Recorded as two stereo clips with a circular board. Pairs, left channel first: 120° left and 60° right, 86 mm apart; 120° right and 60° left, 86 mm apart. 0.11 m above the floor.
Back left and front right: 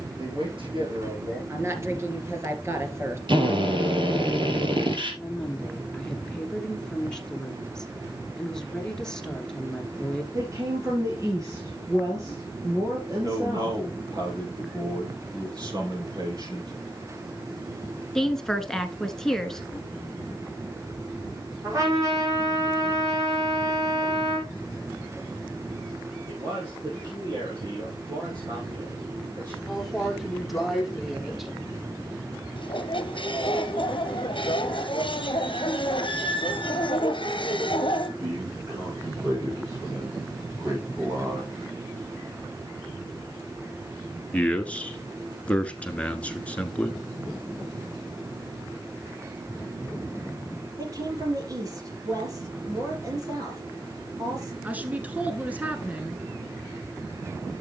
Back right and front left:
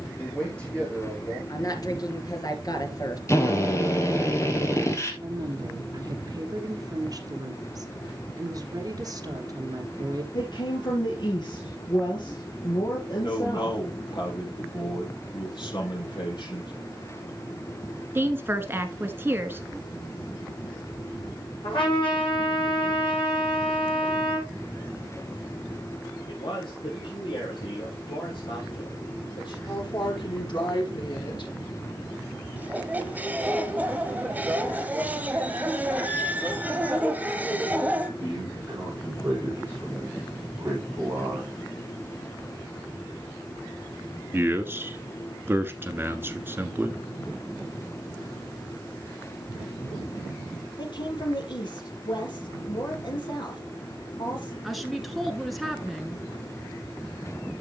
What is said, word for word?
We wait together, okay? I'm not drinking because I've got a thirst. On Monday, I had papered and furnished the rooms and was ready to start on my voyage. They came from the east, west, north, and no, south. No, no, pouted the boy with some impatience. Dean's first act was tears. It was the peculiarity of Florence Hospital. How far can you drive me in it? He contemplated this with a grateful eye. Yes, Thurston answered simply. They came from the east, west, north, and south. All I should be told what is happening.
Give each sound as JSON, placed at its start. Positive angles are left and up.
{"t": 0.2, "sound": "a man speaking", "azimuth_deg": -45, "distance_m": 5.5}
{"t": 1.5, "sound": "a woman speaking", "azimuth_deg": -110, "distance_m": 1.8}
{"t": 3.3, "sound": "a drill", "azimuth_deg": -70, "distance_m": 2.5}
{"t": 5.2, "sound": "a woman speaking", "azimuth_deg": 40, "distance_m": 1.9}
{"t": 10.3, "sound": "a woman speaking", "azimuth_deg": -110, "distance_m": 2.5}
{"t": 13.2, "sound": "a man speaking", "azimuth_deg": -95, "distance_m": 4.5}
{"t": 18.1, "sound": "a woman speaking", "azimuth_deg": 45, "distance_m": 1.1}
{"t": 21.6, "sound": "a trumpet", "azimuth_deg": -110, "distance_m": 4.5}
{"t": 26.3, "sound": "a man speaking", "azimuth_deg": -105, "distance_m": 3.0}
{"t": 29.7, "sound": "a woman speaking", "azimuth_deg": -150, "distance_m": 3.0}
{"t": 32.6, "sound": "a squeak", "azimuth_deg": 130, "distance_m": 1.1}
{"t": 38.2, "sound": "a man speaking", "azimuth_deg": -10, "distance_m": 6.0}
{"t": 44.3, "sound": "a man speaking", "azimuth_deg": 70, "distance_m": 1.2}
{"t": 50.8, "sound": "a woman speaking", "azimuth_deg": -100, "distance_m": 3.0}
{"t": 54.6, "sound": "a woman speaking", "azimuth_deg": -30, "distance_m": 1.1}